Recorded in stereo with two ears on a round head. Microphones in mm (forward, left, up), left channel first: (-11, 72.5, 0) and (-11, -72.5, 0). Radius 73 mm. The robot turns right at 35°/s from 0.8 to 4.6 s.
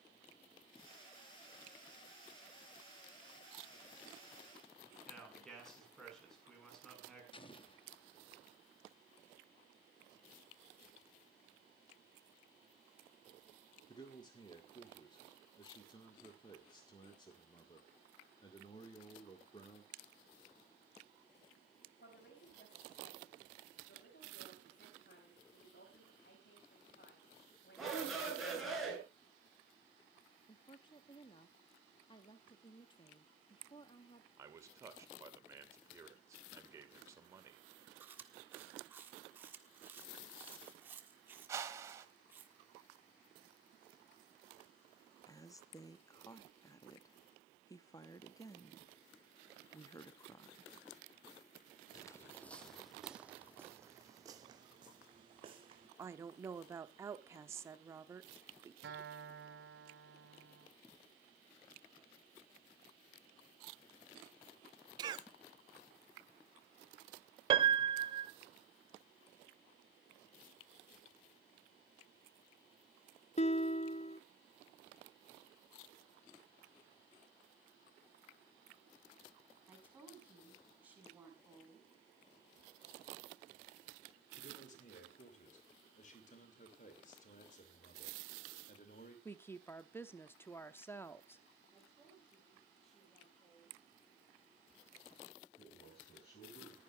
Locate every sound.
5.1 s a man speaking: 5° left (ahead or behind), 6.5 m
7.3 s an explosion: 30° left (ahead or behind), 0.7 m
13.9 s a man speaking: 25° left (ahead or behind), 1.9 m
19.9 s a crack: 55° right (ahead or behind), 0.7 m
22.0 s a woman speaking: 60° left (ahead or behind), 4.5 m
27.8 s a shout: centre (ahead or behind), 9.5 m
30.5 s a woman speaking: 30° left (ahead or behind), 1.0 m
34.4 s a man speaking: 20° right (ahead or behind), 2.5 m
38.0 s chewing: 10° right (ahead or behind), 1.4 m
41.5 s a whoosh: 20° right (ahead or behind), 1.5 m
45.3 s a woman speaking: 20° left (ahead or behind), 0.6 m
51.9 s footsteps: 20° left (ahead or behind), 1.1 m; by 55.9 s 35° right (ahead or behind), 2.5 m
56.0 s a woman speaking: 15° right (ahead or behind), 1.1 m
58.8 s a guitar: 70° right (ahead or behind), 5.5 m
65.0 s a cough: 25° right (ahead or behind), 0.6 m
67.5 s a piano: 35° right (ahead or behind), 0.8 m
73.4 s a guitar: 45° left (ahead or behind), 0.7 m
79.7 s a woman speaking: 10° right (ahead or behind), 6 m
84.4 s a man speaking: 50° left (ahead or behind), 3 m
89.2 s a woman speaking: 15° left (ahead or behind), 0.8 m
91.7 s a woman speaking: 10° left (ahead or behind), 8 m
95.6 s a man speaking: 40° left (ahead or behind), 6 m